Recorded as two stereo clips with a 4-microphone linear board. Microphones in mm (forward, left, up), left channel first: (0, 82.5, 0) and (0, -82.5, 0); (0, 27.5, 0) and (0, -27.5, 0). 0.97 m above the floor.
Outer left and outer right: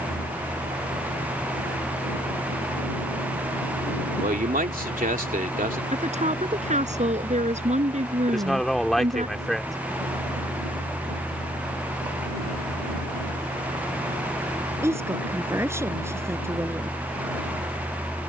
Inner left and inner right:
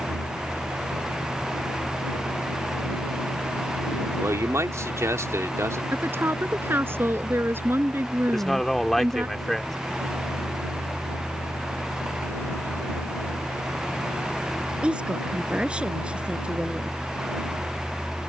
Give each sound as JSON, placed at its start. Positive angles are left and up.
{"t": 4.2, "sound": "a man speaking", "side_deg": -55}
{"t": 5.9, "sound": "a woman speaking", "side_deg": -45}
{"t": 8.3, "sound": "a man speaking", "side_deg": 0}
{"t": 14.8, "sound": "a woman speaking", "side_deg": -15}